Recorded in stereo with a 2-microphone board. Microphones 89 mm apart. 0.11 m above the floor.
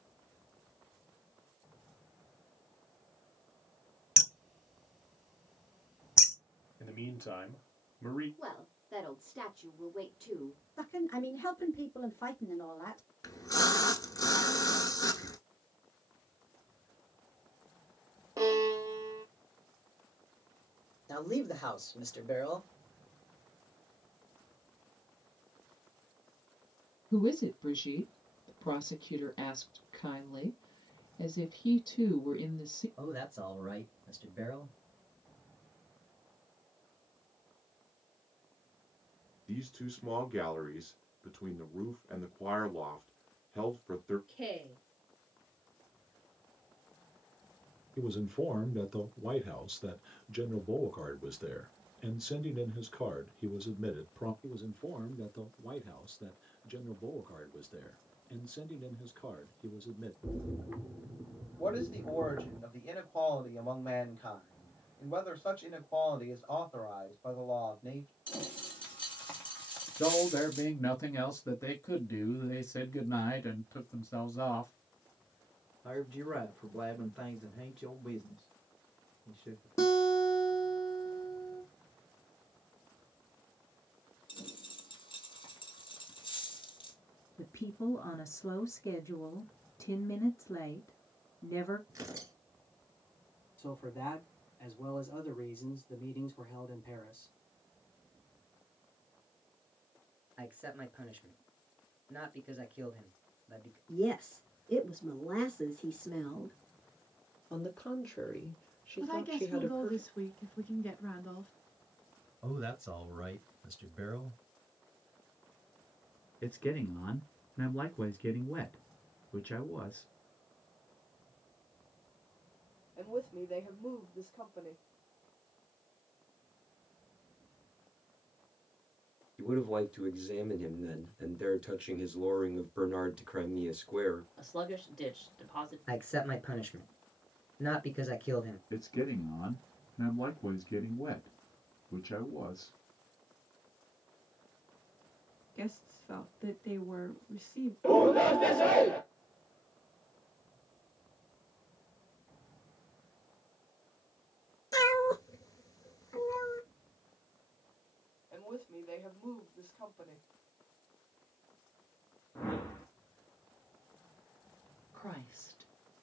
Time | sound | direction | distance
4.2 | hammering | 5° right (ahead or behind) | 0.7 m
6.8 | a man speaking | 25° left (ahead or behind) | 1.9 m
8.4 | a woman speaking | centre (ahead or behind) | 1.8 m
10.8 | a woman speaking | 30° left (ahead or behind) | 1.3 m
13.2 | a splash | 45° left (ahead or behind) | 0.5 m
18.4 | a violin | 40° right (ahead or behind) | 0.7 m
21.1 | a man speaking | 40° left (ahead or behind) | 2.5 m
27.1 | a woman speaking | 50° left (ahead or behind) | 1.8 m
33.0 | a man speaking | 20° right (ahead or behind) | 1.7 m
39.5 | a man speaking | centre (ahead or behind) | 1.2 m
44.3 | a woman speaking | 5° right (ahead or behind) | 2.5 m
48.0 | a man speaking | 5° right (ahead or behind) | 1.3 m
54.4 | a man speaking | 10° left (ahead or behind) | 1.2 m
60.2 | a splash | 20° right (ahead or behind) | 1.0 m
61.6 | a man speaking | 15° left (ahead or behind) | 3 m
68.3 | a dropped coin | 15° left (ahead or behind) | 2.0 m
70.0 | a man speaking | 35° left (ahead or behind) | 1.3 m
75.8 | a man speaking | 5° right (ahead or behind) | 2.0 m
79.8 | a guitar | 35° left (ahead or behind) | 1.7 m
84.3 | a dropped coin | 65° left (ahead or behind) | 1.8 m
87.4 | a woman speaking | 35° left (ahead or behind) | 1.5 m
91.9 | tearing paper | 35° right (ahead or behind) | 1.1 m
93.6 | a man speaking | 25° left (ahead or behind) | 3 m
100.4 | a man speaking | 20° right (ahead or behind) | 1.2 m
103.9 | a woman speaking | 10° left (ahead or behind) | 1.5 m
107.5 | a woman speaking | 10° left (ahead or behind) | 2.5 m
109.0 | a woman speaking | 15° left (ahead or behind) | 1.2 m
112.4 | a man speaking | 5° right (ahead or behind) | 1.2 m
116.4 | a man speaking | 20° left (ahead or behind) | 1.4 m
123.0 | a woman speaking | 20° left (ahead or behind) | 2.5 m
129.4 | a man speaking | 10° right (ahead or behind) | 1.6 m
134.4 | a man speaking | 5° left (ahead or behind) | 2.5 m
135.9 | a man speaking | 15° left (ahead or behind) | 1.7 m
138.7 | a man speaking | 45° left (ahead or behind) | 1.5 m
145.6 | a woman speaking | 15° left (ahead or behind) | 1.5 m
147.8 | a shout | 10° left (ahead or behind) | 2 m
154.7 | a cat meowing | 45° left (ahead or behind) | 0.6 m
158.3 | a woman speaking | 15° left (ahead or behind) | 3 m
162.3 | a whoosh | 25° left (ahead or behind) | 0.9 m
164.9 | a woman speaking | 20° left (ahead or behind) | 1.7 m